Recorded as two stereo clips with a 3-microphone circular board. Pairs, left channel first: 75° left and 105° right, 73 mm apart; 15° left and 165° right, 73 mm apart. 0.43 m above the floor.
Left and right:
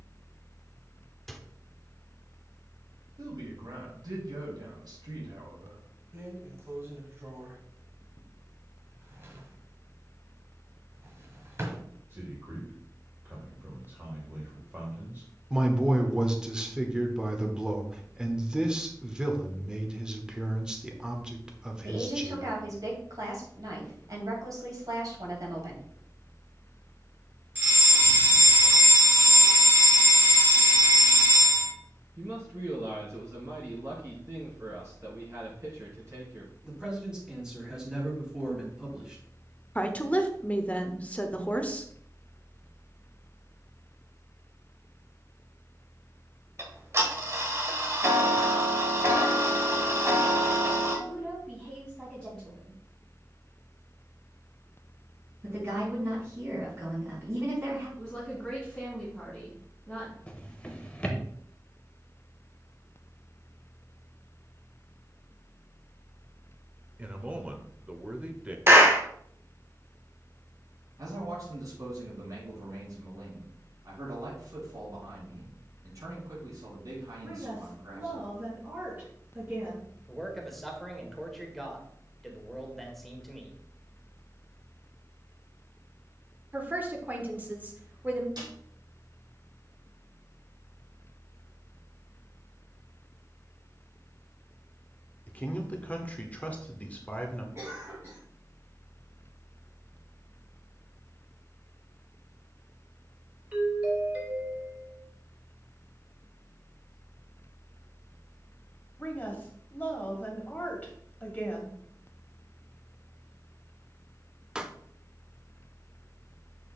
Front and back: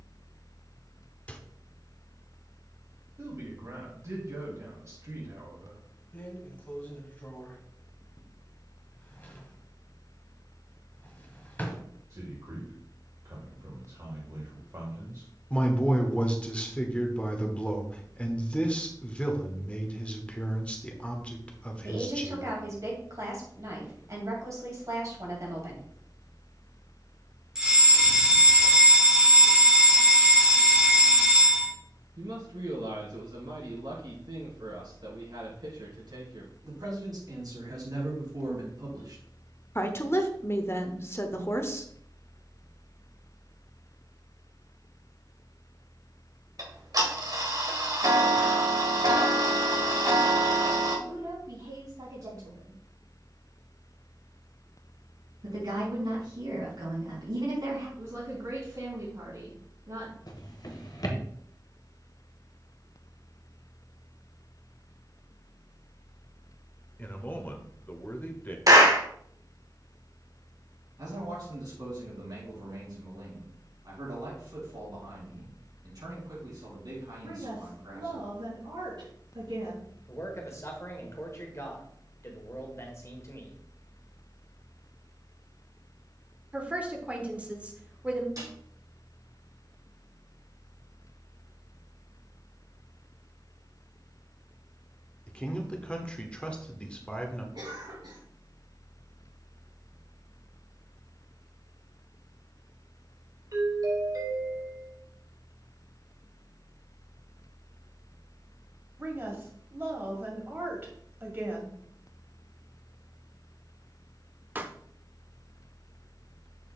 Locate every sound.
1.3 s a microwave: 5° right, 0.7 m
3.2 s a man speaking: 120° right, 3 m
6.1 s a drawer: 50° right, 1.4 m
12.1 s a man speaking: 155° right, 1.9 m
15.5 s a man speaking: 40° right, 1.1 m
21.8 s a woman speaking: 130° right, 3 m
27.6 s a fire alarm: 95° right, 1.8 m
32.2 s a man speaking: 155° right, 4.5 m
36.6 s a man speaking: 175° left, 3.5 m
39.8 s a woman speaking: 20° left, 0.8 m
46.6 s ticking: 150° right, 1.6 m
51.1 s a woman speaking: straight behind, 3 m
55.4 s a woman speaking: 160° right, 4.5 m
58.0 s a woman speaking: 165° left, 2.5 m
60.3 s a drawer: straight ahead, 1.2 m
67.0 s a man speaking: 40° right, 1.1 m
68.7 s a clap: 150° right, 1.3 m
71.0 s a man speaking: 140° right, 5 m
77.2 s a woman speaking: 170° right, 4 m
80.1 s a man speaking: 15° right, 1.7 m
86.5 s a woman speaking: 125° right, 1.3 m
88.4 s a snare drum: 125° right, 5 m
95.3 s a man speaking: 60° left, 1.1 m
97.5 s a cough: 155° right, 3.5 m
103.5 s a doorbell: 170° right, 3.5 m
109.0 s a woman speaking: 140° left, 2 m
114.5 s a pop: 165° right, 0.6 m